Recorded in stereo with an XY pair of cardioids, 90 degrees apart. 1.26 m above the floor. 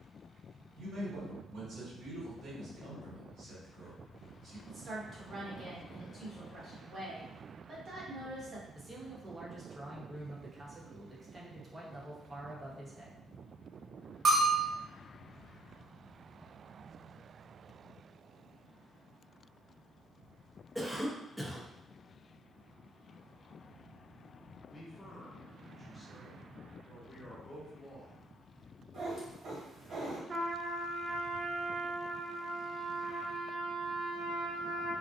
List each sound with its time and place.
0.8 s a man speaking: 65° right, 1.5 m
4.7 s a woman speaking: 50° right, 1.4 m
8.8 s a man speaking: 20° right, 1.0 m
14.2 s a bell: 55° right, 0.7 m
20.8 s a cough: 5° right, 0.7 m
24.7 s a man speaking: 25° left, 1.1 m
28.9 s a cat meowing: 60° right, 1.6 m
30.3 s a trumpet: 45° right, 0.6 m